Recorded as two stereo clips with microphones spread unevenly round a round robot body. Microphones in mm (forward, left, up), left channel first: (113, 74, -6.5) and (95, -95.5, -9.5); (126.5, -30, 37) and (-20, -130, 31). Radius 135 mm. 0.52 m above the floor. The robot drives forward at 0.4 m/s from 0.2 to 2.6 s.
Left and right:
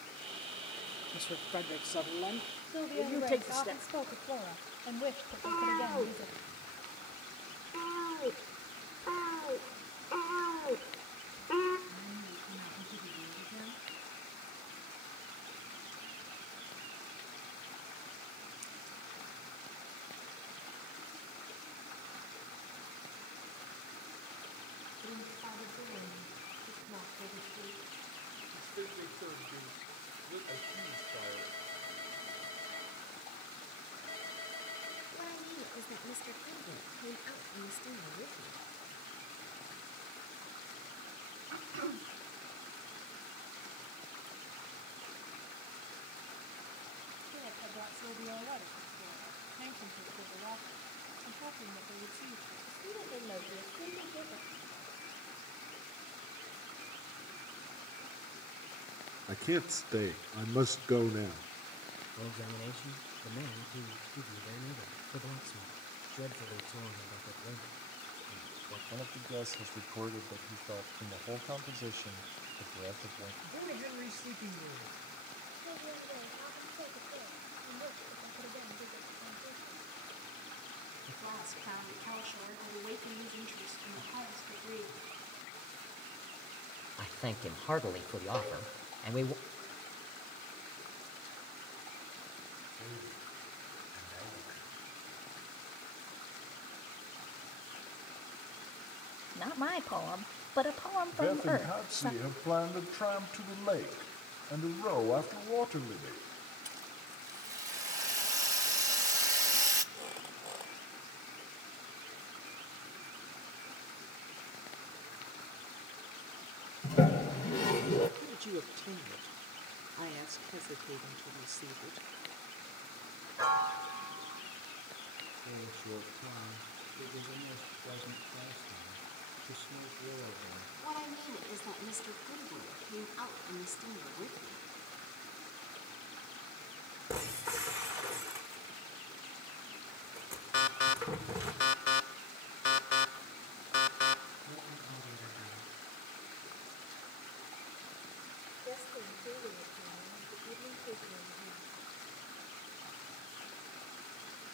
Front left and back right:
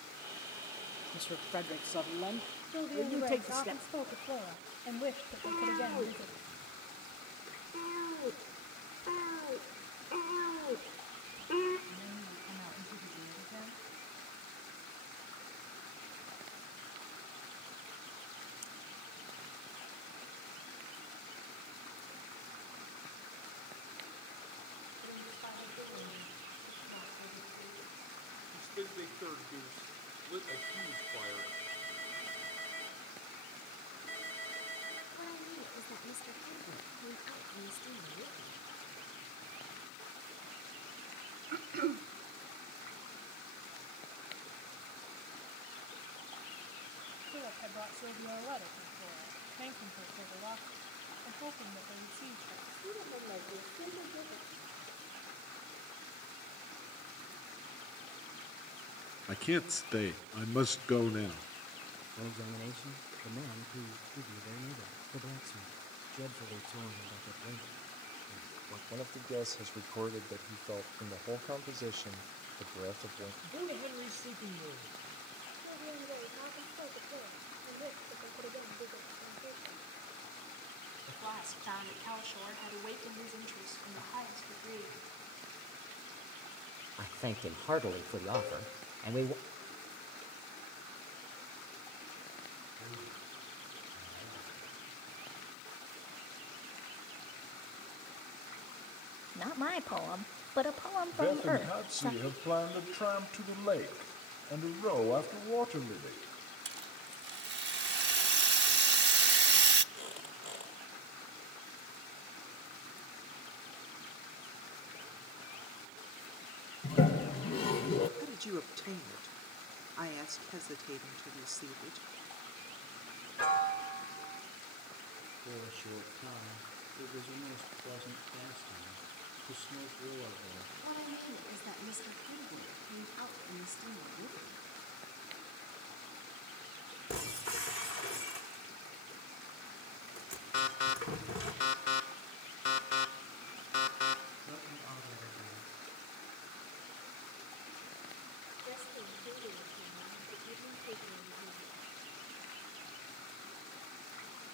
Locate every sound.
1.1 s a man speaking: 50° left, 0.7 m; by 3.7 s 145° left, 0.7 m
2.7 s a woman speaking: 110° left, 1.3 m
5.3 s a cat meowing: 150° left, 1.6 m
11.9 s a woman speaking: 120° right, 3 m
18.6 s a pop: 150° right, 4.5 m
25.0 s a woman speaking: 175° right, 4.5 m
28.5 s a man speaking: 105° right, 2 m
30.5 s a ringtone: 155° right, 6.5 m
35.1 s a woman speaking: 70° left, 1.7 m
41.5 s throat clearing: 105° right, 0.6 m
47.3 s a woman speaking: 115° right, 1.4 m
52.6 s a woman speaking: 165° left, 2.5 m
59.3 s a man speaking: 60° right, 1.0 m
62.2 s a man speaking: 130° left, 0.8 m
68.9 s a man speaking: 125° right, 0.6 m
73.4 s a woman speaking: 100° right, 2 m
75.6 s a woman speaking: 130° right, 1.4 m
81.1 s a woman speaking: 140° right, 3.5 m
87.0 s a man speaking: 165° left, 0.9 m
88.3 s a cowbell: 170° left, 3.5 m
92.8 s a man speaking: 160° left, 7 m
99.3 s a woman speaking: 115° left, 0.7 m
101.1 s a man speaking: 130° left, 1.1 m
106.7 s a rattle: 155° right, 0.7 m
109.9 s a squeak: straight behind, 6.5 m
116.8 s a toilet flushing: 80° left, 1.2 m
118.2 s a woman speaking: 90° right, 1.3 m
123.4 s a piano: 170° right, 2 m
125.5 s a man speaking: 105° right, 6.5 m
130.8 s a woman speaking: 160° left, 3 m
137.1 s breaking glass: straight behind, 5 m
140.5 s an alarm: 95° left, 1.1 m
144.5 s a man speaking: 130° right, 5 m
148.6 s a woman speaking: 175° right, 7 m